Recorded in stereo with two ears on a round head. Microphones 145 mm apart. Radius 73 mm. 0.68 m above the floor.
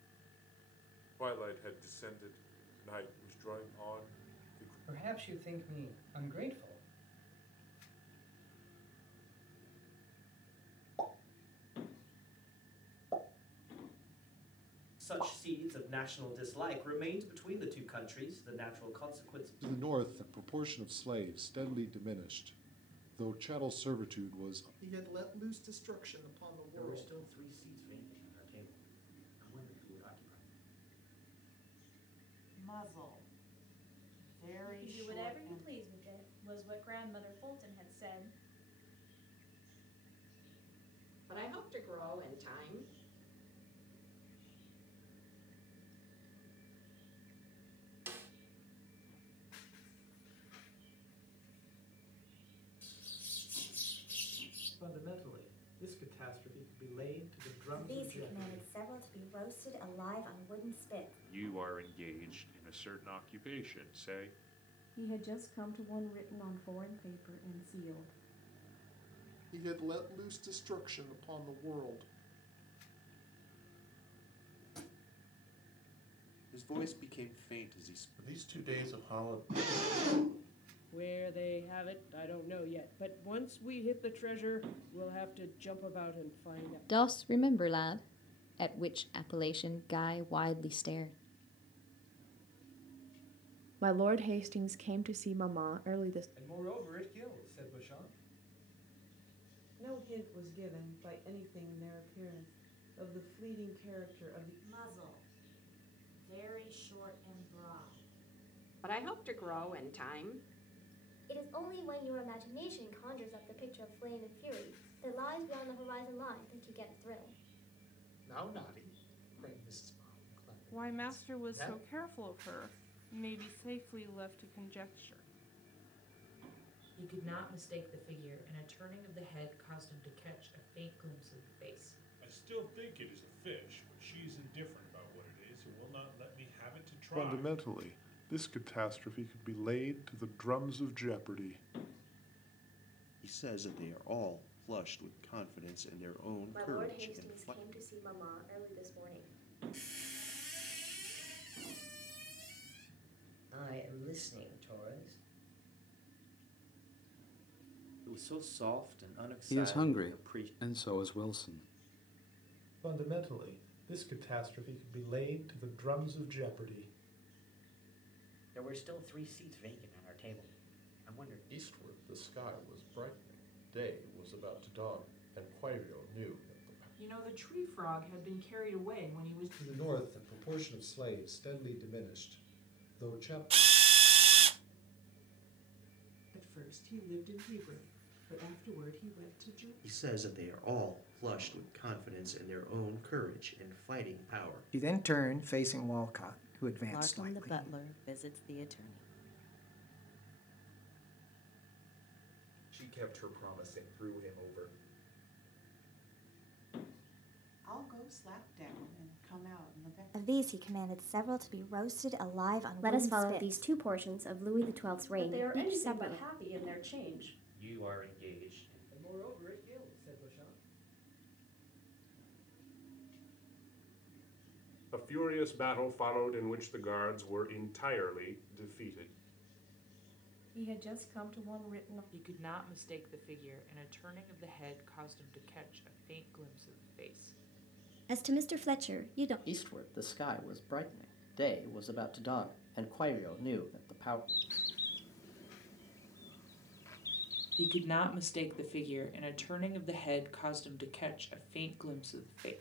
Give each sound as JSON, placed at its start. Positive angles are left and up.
{"t": 1.2, "sound": "a man speaking", "side_deg": 15, "distance_m": 2.0}
{"t": 4.9, "sound": "a man speaking", "side_deg": -40, "distance_m": 4.0}
{"t": 11.0, "sound": "a pop", "side_deg": 0, "distance_m": 6.0}
{"t": 15.0, "sound": "a man speaking", "side_deg": 0, "distance_m": 5.0}
{"t": 19.6, "sound": "a man speaking", "side_deg": -30, "distance_m": 1.0}
{"t": 24.8, "sound": "a woman speaking", "side_deg": -75, "distance_m": 2.5}
{"t": 26.8, "sound": "a man speaking", "side_deg": -20, "distance_m": 7.5}
{"t": 32.6, "sound": "a woman speaking", "side_deg": 10, "distance_m": 6.0}
{"t": 34.6, "sound": "a woman speaking", "side_deg": -20, "distance_m": 4.0}
{"t": 41.3, "sound": "a woman speaking", "side_deg": -20, "distance_m": 7.5}
{"t": 48.1, "sound": "a snare drum", "side_deg": -15, "distance_m": 1.5}
{"t": 52.8, "sound": "a bird", "side_deg": 10, "distance_m": 2.5}
{"t": 54.8, "sound": "a man speaking", "side_deg": -15, "distance_m": 7.0}
{"t": 57.8, "sound": "a woman speaking", "side_deg": 10, "distance_m": 4.0}
{"t": 61.3, "sound": "a man speaking", "side_deg": -5, "distance_m": 1.0}
{"t": 65.0, "sound": "a woman speaking", "side_deg": 20, "distance_m": 1.5}
{"t": 69.5, "sound": "a woman speaking", "side_deg": -25, "distance_m": 1.7}
{"t": 74.8, "sound": "a thud", "side_deg": 5, "distance_m": 5.0}
{"t": 76.5, "sound": "a man speaking", "side_deg": 30, "distance_m": 1.5}
{"t": 78.2, "sound": "a man speaking", "side_deg": -25, "distance_m": 3.0}
{"t": 79.5, "sound": "a scream", "side_deg": -35, "distance_m": 5.5}
{"t": 80.9, "sound": "a woman speaking", "side_deg": 40, "distance_m": 1.1}
{"t": 86.9, "sound": "a woman speaking", "side_deg": 30, "distance_m": 0.5}
{"t": 93.8, "sound": "a woman speaking", "side_deg": -40, "distance_m": 0.6}
{"t": 96.4, "sound": "a man speaking", "side_deg": 5, "distance_m": 4.5}
{"t": 99.8, "sound": "a woman speaking", "side_deg": -20, "distance_m": 2.5}
{"t": 104.6, "sound": "a woman speaking", "side_deg": -25, "distance_m": 7.5}
{"t": 108.8, "sound": "a woman speaking", "side_deg": 10, "distance_m": 1.7}
{"t": 111.3, "sound": "a woman speaking", "side_deg": 15, "distance_m": 3.0}
{"t": 118.3, "sound": "a man speaking", "side_deg": 5, "distance_m": 3.5}
{"t": 120.7, "sound": "a woman speaking", "side_deg": 10, "distance_m": 0.9}
{"t": 127.0, "sound": "a woman speaking", "side_deg": 0, "distance_m": 7.0}
{"t": 132.2, "sound": "a man speaking", "side_deg": -40, "distance_m": 3.5}
{"t": 137.2, "sound": "a man speaking", "side_deg": 5, "distance_m": 0.9}
{"t": 143.2, "sound": "a man speaking", "side_deg": 40, "distance_m": 0.8}
{"t": 146.5, "sound": "a woman speaking", "side_deg": -60, "distance_m": 3.0}
{"t": 149.7, "sound": "a squeak", "side_deg": 5, "distance_m": 6.0}
{"t": 153.5, "sound": "a man speaking", "side_deg": -40, "distance_m": 4.0}
{"t": 158.1, "sound": "a man speaking", "side_deg": -45, "distance_m": 1.3}
{"t": 159.5, "sound": "a man speaking", "side_deg": 25, "distance_m": 0.7}
{"t": 162.8, "sound": "a man speaking", "side_deg": -30, "distance_m": 3.5}
{"t": 168.6, "sound": "a man speaking", "side_deg": 5, "distance_m": 2.5}
{"t": 171.5, "sound": "a man speaking", "side_deg": -35, "distance_m": 2.5}
{"t": 177.0, "sound": "a woman speaking", "side_deg": -5, "distance_m": 6.0}
{"t": 179.6, "sound": "a man speaking", "side_deg": 25, "distance_m": 3.5}
{"t": 183.5, "sound": "a drill", "side_deg": -35, "distance_m": 0.5}
{"t": 186.3, "sound": "a woman speaking", "side_deg": -15, "distance_m": 5.5}
{"t": 189.8, "sound": "a man speaking", "side_deg": -55, "distance_m": 2.5}
{"t": 194.7, "sound": "a man speaking", "side_deg": 15, "distance_m": 0.9}
{"t": 196.9, "sound": "a woman speaking", "side_deg": 40, "distance_m": 0.6}
{"t": 202.7, "sound": "a man speaking", "side_deg": -65, "distance_m": 3.0}
{"t": 207.6, "sound": "a woman speaking", "side_deg": -5, "distance_m": 6.0}
{"t": 210.1, "sound": "a woman speaking", "side_deg": -20, "distance_m": 0.8}
{"t": 212.8, "sound": "a woman speaking", "side_deg": -10, "distance_m": 0.8}
{"t": 215.2, "sound": "a woman speaking", "side_deg": -20, "distance_m": 4.0}
{"t": 217.6, "sound": "a man speaking", "side_deg": -40, "distance_m": 4.5}
{"t": 218.9, "sound": "a man speaking", "side_deg": -25, "distance_m": 3.5}
{"t": 224.9, "sound": "a man speaking", "side_deg": 15, "distance_m": 2.5}
{"t": 230.5, "sound": "a woman speaking", "side_deg": -10, "distance_m": 3.0}
{"t": 232.1, "sound": "a woman speaking", "side_deg": -10, "distance_m": 1.8}
{"t": 238.1, "sound": "a woman speaking", "side_deg": -40, "distance_m": 1.1}
{"t": 239.5, "sound": "a man speaking", "side_deg": 25, "distance_m": 1.1}
{"t": 244.3, "sound": "a bird", "side_deg": 15, "distance_m": 0.9}
{"t": 247.6, "sound": "a woman speaking", "side_deg": 35, "distance_m": 1.5}